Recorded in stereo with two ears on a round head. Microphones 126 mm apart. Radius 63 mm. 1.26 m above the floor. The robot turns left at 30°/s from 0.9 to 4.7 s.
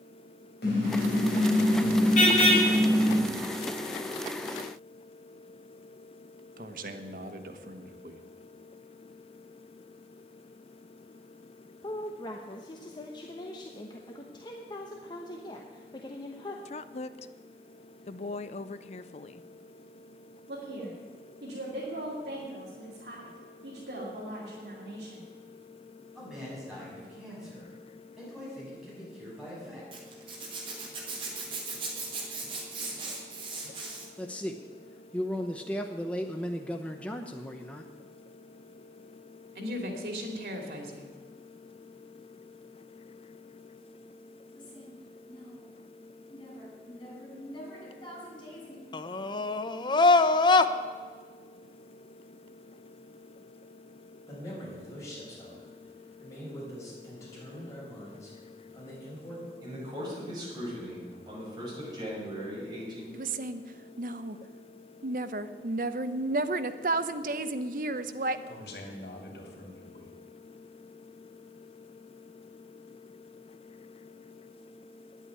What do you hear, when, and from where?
0.6 s a car horn: 90° left, 4 m; by 3.2 s 25° left, 4 m
6.6 s a man speaking: 65° right (ahead or behind), 1.2 m
11.8 s a woman speaking: 30° left (ahead or behind), 1.0 m
16.6 s a woman speaking: 45° left (ahead or behind), 0.6 m
20.5 s a woman speaking: 85° right, 3 m
26.1 s a man speaking: 5° right (ahead or behind), 7.5 m
29.9 s a zipper: 40° right (ahead or behind), 3 m
34.2 s a man speaking: 10° left (ahead or behind), 0.7 m
39.5 s a woman speaking: 80° right, 2.5 m
44.5 s a woman speaking: 35° left (ahead or behind), 7 m
48.9 s a scream: 30° left (ahead or behind), 0.7 m
54.3 s a man speaking: 20° left (ahead or behind), 6.5 m
59.6 s a man speaking: 30° right (ahead or behind), 6 m
63.1 s a woman speaking: 65° right (ahead or behind), 0.8 m
68.5 s a man speaking: 80° left, 3 m